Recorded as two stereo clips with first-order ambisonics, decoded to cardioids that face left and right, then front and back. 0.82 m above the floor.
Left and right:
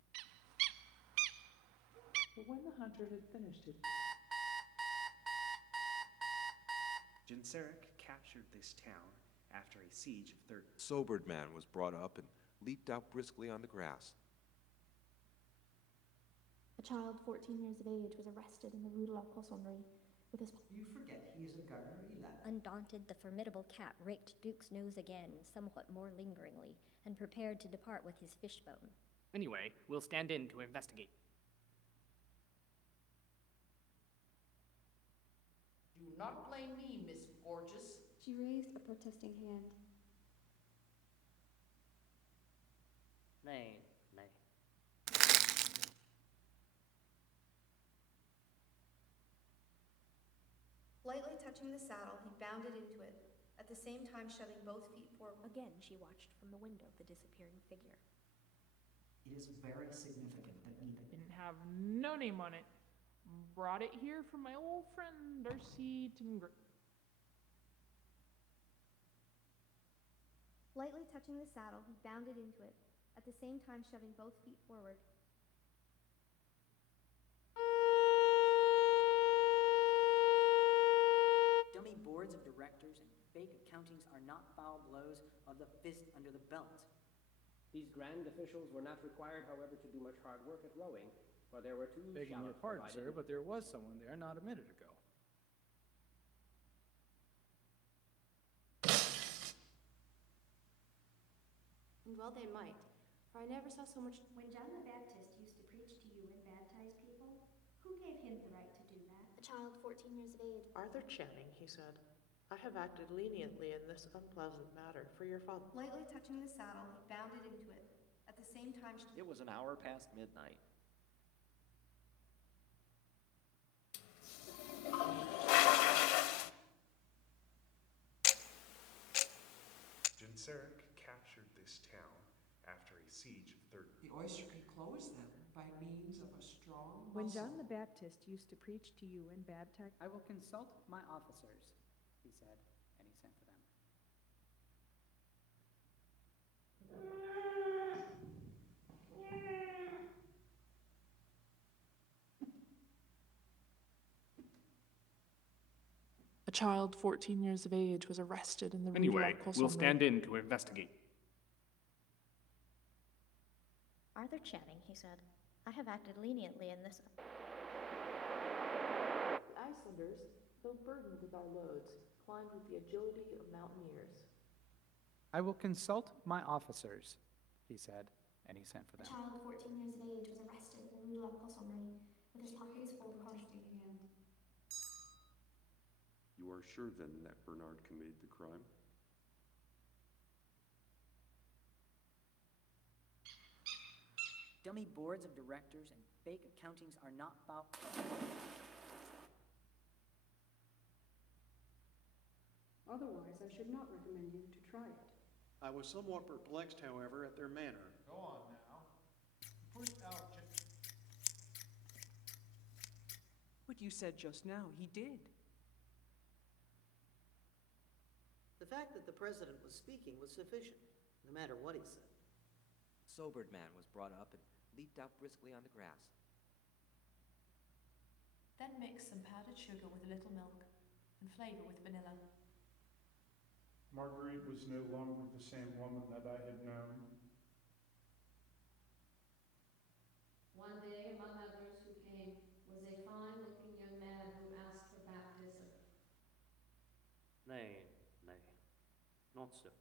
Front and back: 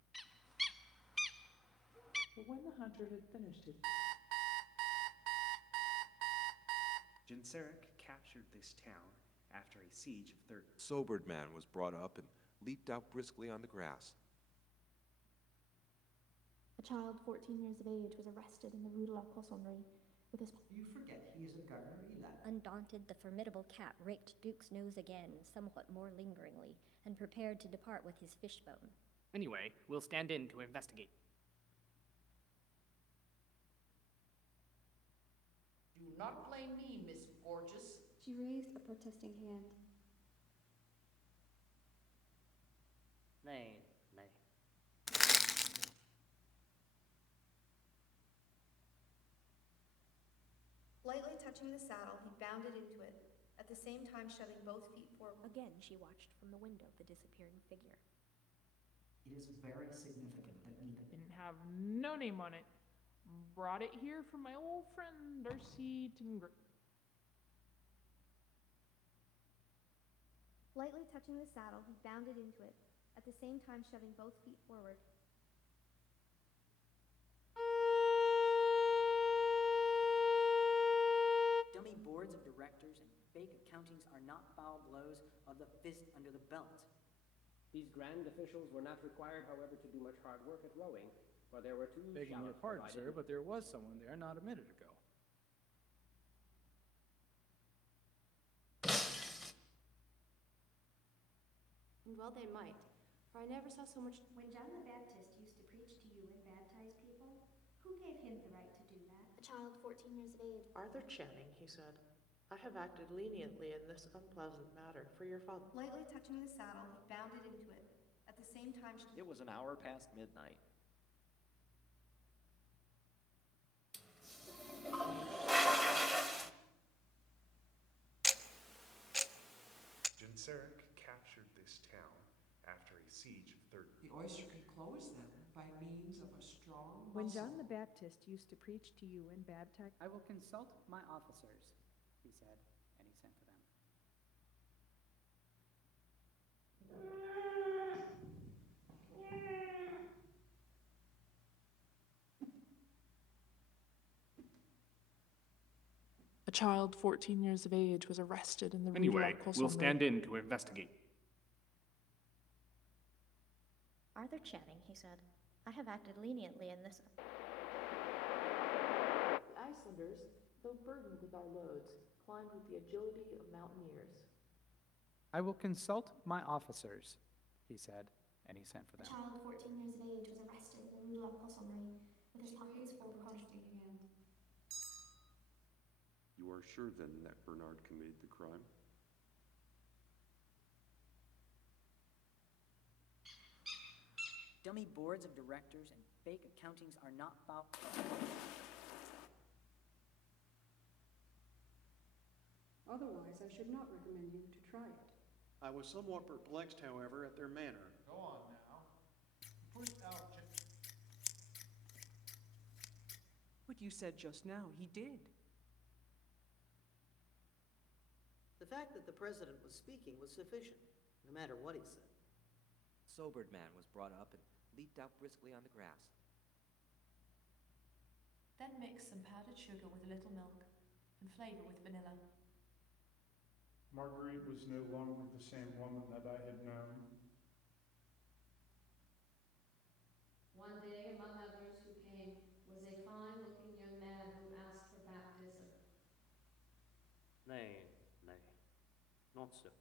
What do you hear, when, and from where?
0.1 s a bird: 85° right, 0.8 m
2.4 s a woman speaking: 55° left, 1.9 m
3.8 s an alarm clock: 165° right, 0.9 m
7.3 s a man speaking: 80° right, 1.5 m
10.8 s a man speaking: 80° left, 0.5 m
16.8 s a woman speaking: 135° right, 1.3 m
20.7 s a man speaking: 160° right, 9 m
22.4 s a woman speaking: 145° left, 1.0 m
29.3 s a man speaking: 130° right, 0.7 m
36.0 s a woman speaking: 155° left, 5.5 m
38.2 s a woman speaking: 90° left, 1.7 m
43.4 s a man speaking: 100° left, 1.6 m
45.1 s crushing: 75° right, 0.7 m
51.0 s a woman speaking: 5° left, 5 m
55.4 s a woman speaking: 170° right, 1.4 m
59.2 s a man speaking: 105° right, 8.5 m
61.1 s a woman speaking: 65° right, 0.8 m
65.5 s a cupboard door: 70° left, 6 m
70.8 s a woman speaking: 10° left, 1.0 m
77.6 s a violin: 80° left, 0.8 m
81.7 s a man speaking: 50° left, 2.5 m
87.7 s a man speaking: 15° left, 1.7 m
92.1 s a man speaking: 150° right, 1.1 m
98.8 s breaking glass: 85° right, 1.3 m
102.0 s a woman speaking: 135° right, 2.5 m
104.3 s a woman speaking: 120° right, 7.5 m
109.4 s a woman speaking: 60° left, 3.5 m
110.8 s a woman speaking: 95° left, 3 m
115.7 s a woman speaking: 40° left, 8 m
119.2 s a man speaking: 70° right, 1.7 m
123.9 s a toilet flushing: 90° left, 1.3 m
128.2 s ticking: 90° left, 0.8 m
130.2 s a man speaking: 175° left, 3 m
134.0 s a woman speaking: 130° right, 7.5 m
137.1 s a woman speaking: 20° left, 0.9 m
140.0 s a man speaking: 145° left, 1.9 m
146.7 s a cat meowing: 135° right, 7.5 m
152.4 s a whoosh: 130° right, 2.5 m
156.5 s a woman speaking: 25° right, 0.6 m
158.9 s a man speaking: 95° left, 1.1 m
164.2 s a woman speaking: 110° left, 1.8 m
167.2 s a whoosh: 15° right, 0.6 m
169.5 s a woman speaking: 60° left, 2.5 m
175.3 s a man speaking: 75° right, 0.5 m
179.0 s a woman speaking: 150° left, 7 m
182.4 s a woman speaking: 160° left, 9 m
184.7 s a bell: 130° right, 8.5 m
186.4 s a man speaking: straight behind, 1.4 m
193.2 s a bird: 105° right, 7.5 m
194.6 s a man speaking: 15° right, 1.3 m
197.7 s a splash: 15° right, 1.8 m
202.9 s a woman speaking: 145° left, 2.5 m
205.6 s a man speaking: 130° right, 2 m
208.1 s a man speaking: 170° right, 5 m
209.4 s scissors: 65° left, 1.7 m
213.7 s a woman speaking: 115° left, 1.1 m
218.6 s a man speaking: 70° right, 2.5 m
223.1 s a man speaking: 150° left, 1.1 m
228.6 s a woman speaking: 115° left, 5 m
233.9 s a man speaking: 45° right, 4.5 m
240.5 s a woman speaking: 110° right, 8.5 m
247.4 s a man speaking: 25° right, 2 m